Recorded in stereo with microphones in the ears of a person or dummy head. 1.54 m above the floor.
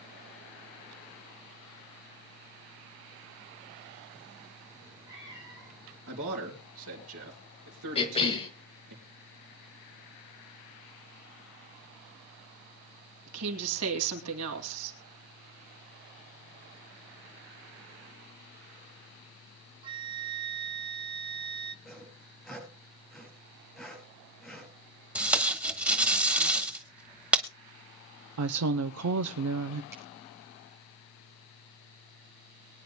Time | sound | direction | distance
4.7 | a cat meowing | 15° right (ahead or behind) | 6.5 m
6.1 | a man speaking | 70° right (ahead or behind) | 4 m
8.0 | a cough | 35° left (ahead or behind) | 1.9 m
13.3 | a woman speaking | 85° right | 2.5 m
19.8 | a flute | 30° right (ahead or behind) | 0.7 m
21.9 | sawing | 5° left (ahead or behind) | 6 m
25.1 | tape being pulled | 10° right (ahead or behind) | 1.3 m
28.4 | a woman speaking | 75° right (ahead or behind) | 0.7 m
29.9 | a finger snap | 10° right (ahead or behind) | 6.5 m